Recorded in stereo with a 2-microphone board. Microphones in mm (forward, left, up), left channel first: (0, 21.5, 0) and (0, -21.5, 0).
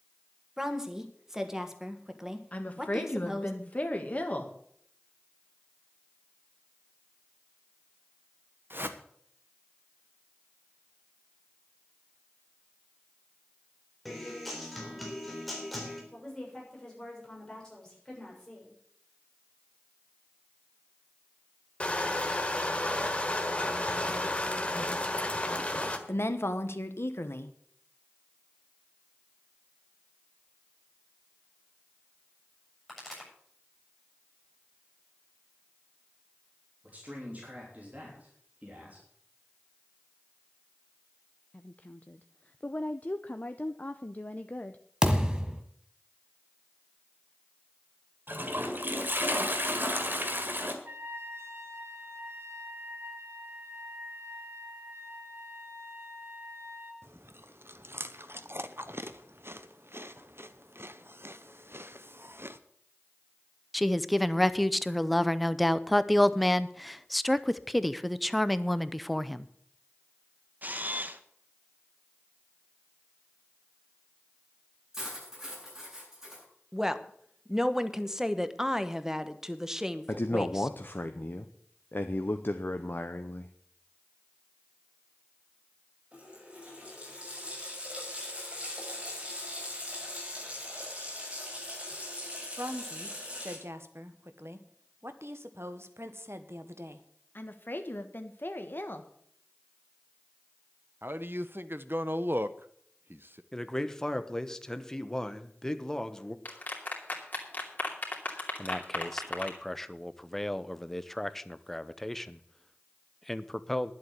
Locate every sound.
0.6 s a woman speaking: 10° right (ahead or behind), 1.7 m
2.5 s a woman speaking: 40° left (ahead or behind), 1.9 m
8.7 s a whoosh: 55° right (ahead or behind), 1.1 m
14.1 s a guitar: centre (ahead or behind), 3.5 m
16.1 s a woman speaking: 10° left (ahead or behind), 7 m
21.8 s crushing: 30° left (ahead or behind), 1.4 m
26.1 s a woman speaking: 75° left (ahead or behind), 1.2 m
32.9 s a pop: centre (ahead or behind), 8 m
36.8 s a man speaking: 40° right (ahead or behind), 3 m
41.5 s a woman speaking: 40° left (ahead or behind), 0.6 m
45.0 s a thud: 20° right (ahead or behind), 1.5 m
48.3 s a toilet flushing: 55° right (ahead or behind), 1.9 m
50.8 s a trumpet: 65° right (ahead or behind), 3.5 m
57.0 s chewing: 70° right (ahead or behind), 0.7 m
63.7 s a woman speaking: centre (ahead or behind), 0.5 m
70.6 s a camera shutter: 40° right (ahead or behind), 0.9 m
74.9 s cutlery clinking: 10° right (ahead or behind), 8.5 m
76.7 s a woman speaking: 10° right (ahead or behind), 0.9 m
80.1 s a man speaking: 50° left (ahead or behind), 0.7 m
86.1 s a running tap: 30° right (ahead or behind), 5.5 m
92.6 s a woman speaking: 80° right, 1.2 m
97.3 s a woman speaking: 50° left (ahead or behind), 1.4 m
101.0 s a man speaking: 60° right (ahead or behind), 0.6 m
103.5 s a man speaking: 10° left (ahead or behind), 1.0 m
106.5 s a clap: 40° left (ahead or behind), 2.5 m
108.6 s a man speaking: 10° left (ahead or behind), 0.7 m